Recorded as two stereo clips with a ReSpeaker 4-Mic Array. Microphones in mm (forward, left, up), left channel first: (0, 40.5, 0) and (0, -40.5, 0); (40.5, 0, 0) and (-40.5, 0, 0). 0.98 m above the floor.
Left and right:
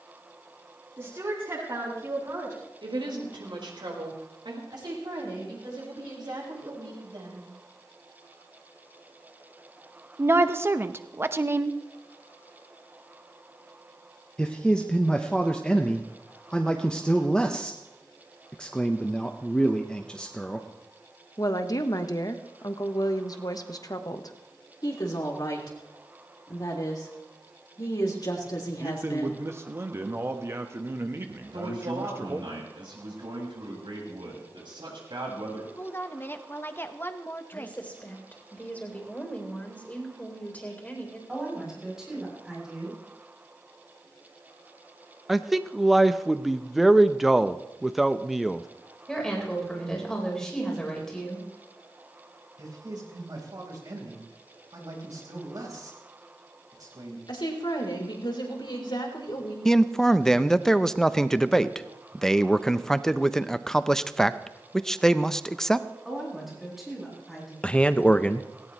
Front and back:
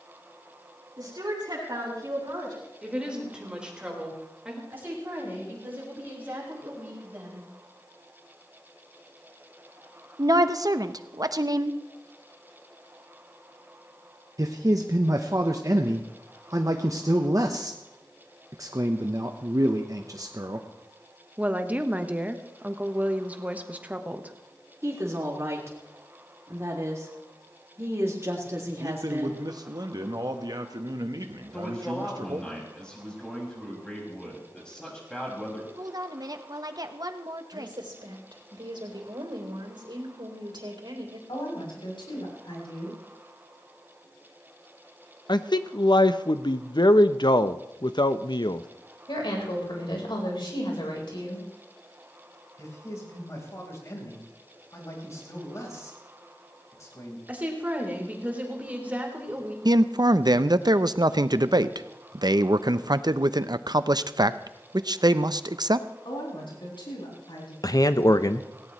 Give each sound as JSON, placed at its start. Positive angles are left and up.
{"t": 1.0, "sound": "a woman speaking", "azimuth_deg": -140, "distance_m": 6.5}
{"t": 2.8, "sound": "a woman speaking", "azimuth_deg": -105, "distance_m": 4.0}
{"t": 4.7, "sound": "a woman speaking", "azimuth_deg": -115, "distance_m": 6.5}
{"t": 10.2, "sound": "a woman speaking", "azimuth_deg": -145, "distance_m": 0.8}
{"t": 14.4, "sound": "a man speaking", "azimuth_deg": 165, "distance_m": 0.9}
{"t": 21.4, "sound": "a woman speaking", "azimuth_deg": 110, "distance_m": 1.1}
{"t": 24.8, "sound": "a woman speaking", "azimuth_deg": 125, "distance_m": 2.5}
{"t": 28.8, "sound": "a man speaking", "azimuth_deg": -145, "distance_m": 1.1}
{"t": 31.5, "sound": "a man speaking", "azimuth_deg": -80, "distance_m": 5.5}
{"t": 35.8, "sound": "a woman speaking", "azimuth_deg": 150, "distance_m": 1.1}
{"t": 37.5, "sound": "a woman speaking", "azimuth_deg": 160, "distance_m": 3.5}
{"t": 41.3, "sound": "a woman speaking", "azimuth_deg": -5, "distance_m": 8.0}
{"t": 45.3, "sound": "a man speaking", "azimuth_deg": 0, "distance_m": 0.7}
{"t": 49.1, "sound": "a woman speaking", "azimuth_deg": 10, "distance_m": 4.0}
{"t": 52.6, "sound": "a man speaking", "azimuth_deg": -50, "distance_m": 4.5}
{"t": 57.3, "sound": "a woman speaking", "azimuth_deg": 110, "distance_m": 3.5}
{"t": 59.6, "sound": "a man speaking", "azimuth_deg": 175, "distance_m": 0.6}
{"t": 66.0, "sound": "a woman speaking", "azimuth_deg": 0, "distance_m": 7.0}
{"t": 67.6, "sound": "a man speaking", "azimuth_deg": 15, "distance_m": 0.7}